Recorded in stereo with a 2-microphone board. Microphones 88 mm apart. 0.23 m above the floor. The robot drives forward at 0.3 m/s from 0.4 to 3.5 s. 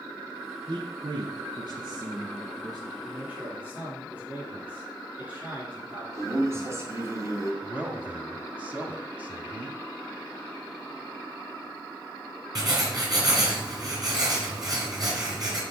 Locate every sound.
0.7 s a man speaking: 55° right (ahead or behind), 2 m; by 2.9 s 50° right (ahead or behind), 2.5 m
3.0 s a man speaking: 15° right (ahead or behind), 3.5 m
6.1 s a man speaking: 30° right (ahead or behind), 2.0 m
7.6 s a man speaking: 15° right (ahead or behind), 1.5 m
12.6 s writing: 45° right (ahead or behind), 3 m